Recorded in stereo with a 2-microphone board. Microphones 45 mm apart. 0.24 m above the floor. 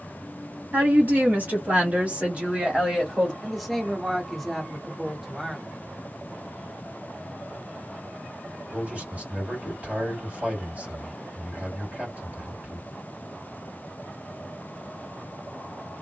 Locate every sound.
0.7 s a woman speaking: 45° right (ahead or behind), 1.6 m; by 3.3 s 10° right (ahead or behind), 1.2 m
3.4 s a man speaking: centre (ahead or behind), 1.0 m
8.7 s a man speaking: 35° right (ahead or behind), 2.0 m